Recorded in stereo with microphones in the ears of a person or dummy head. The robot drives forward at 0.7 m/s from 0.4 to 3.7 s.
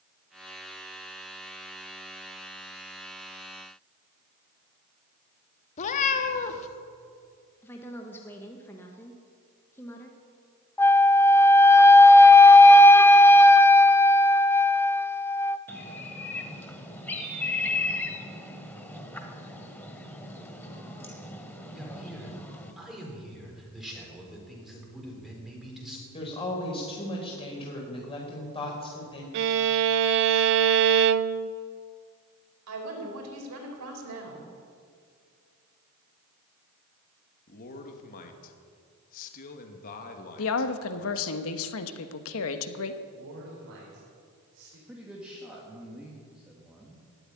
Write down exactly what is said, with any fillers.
Have I done all this waiting for nothing? He muttered. I am here, the shadow of the things that would have been, maybe to speak. There's always too much danger of neglecting thoughts within. I wonder what he's run across now. Lord of might, still in thy light. The art of conversing these French people carried to great... Lord of might. Pretty good shot, Mealy, said one.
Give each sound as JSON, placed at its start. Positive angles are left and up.
{"t": 5.8, "sound": "a cat meowing", "side_deg": 40, "distance_m": 1.1}
{"t": 7.6, "sound": "a woman speaking", "side_deg": 10, "distance_m": 1.3}
{"t": 10.8, "sound": "a flute", "side_deg": 10, "distance_m": 0.5}
{"t": 15.7, "sound": "a bird", "side_deg": 10, "distance_m": 1.3}
{"t": 21.7, "sound": "a man speaking", "side_deg": 0, "distance_m": 4.5}
{"t": 26.1, "sound": "a woman speaking", "side_deg": 30, "distance_m": 4.5}
{"t": 29.3, "sound": "a violin", "side_deg": -60, "distance_m": 0.6}
{"t": 32.7, "sound": "a woman speaking", "side_deg": -85, "distance_m": 4.5}
{"t": 37.5, "sound": "a man speaking", "side_deg": 45, "distance_m": 1.7}
{"t": 40.4, "sound": "a woman speaking", "side_deg": 75, "distance_m": 1.1}
{"t": 43.1, "sound": "a man speaking", "side_deg": -65, "distance_m": 5.5}
{"t": 44.9, "sound": "a man speaking", "side_deg": -5, "distance_m": 2.0}